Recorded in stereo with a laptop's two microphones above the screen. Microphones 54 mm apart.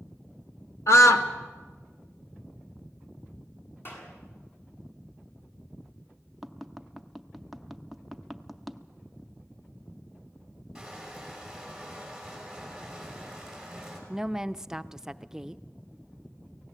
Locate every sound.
0.9 s a scream: 65° left (ahead or behind), 2.0 m
3.9 s a clap: 45° left (ahead or behind), 7.5 m
6.4 s tapping: centre (ahead or behind), 0.6 m
10.8 s crushing: 5° right (ahead or behind), 6 m
14.1 s a woman speaking: 10° right (ahead or behind), 0.5 m